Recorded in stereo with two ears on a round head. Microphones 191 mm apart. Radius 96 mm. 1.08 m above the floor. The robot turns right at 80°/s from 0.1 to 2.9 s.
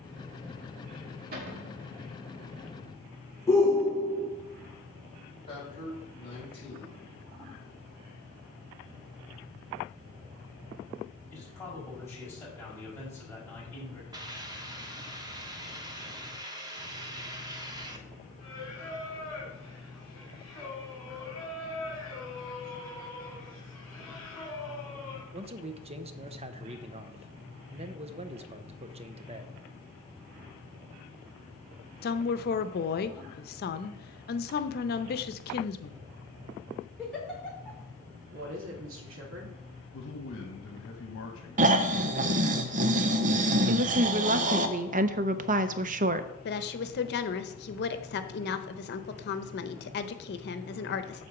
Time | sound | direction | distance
1.3 | a cupboard door | 135° right | 2 m
3.5 | a shout | 15° left (ahead or behind) | 0.9 m
5.5 | a man speaking | 25° left (ahead or behind) | 4 m
11.3 | a man speaking | 15° left (ahead or behind) | 5 m
14.1 | a hiss | 20° right (ahead or behind) | 0.9 m
18.4 | singing | 5° left (ahead or behind) | 4.5 m
25.3 | a man speaking | 30° right (ahead or behind) | 0.6 m
32.0 | a woman speaking | 45° left (ahead or behind) | 0.7 m
37.0 | a giggle | 5° left (ahead or behind) | 4.5 m
38.3 | a woman speaking | 65° right (ahead or behind) | 2.5 m
39.9 | a man speaking | 65° left (ahead or behind) | 1.3 m
41.6 | snoring | 35° right (ahead or behind) | 0.6 m
43.7 | a woman speaking | 40° right (ahead or behind) | 0.6 m
46.5 | a woman speaking | 50° left (ahead or behind) | 0.8 m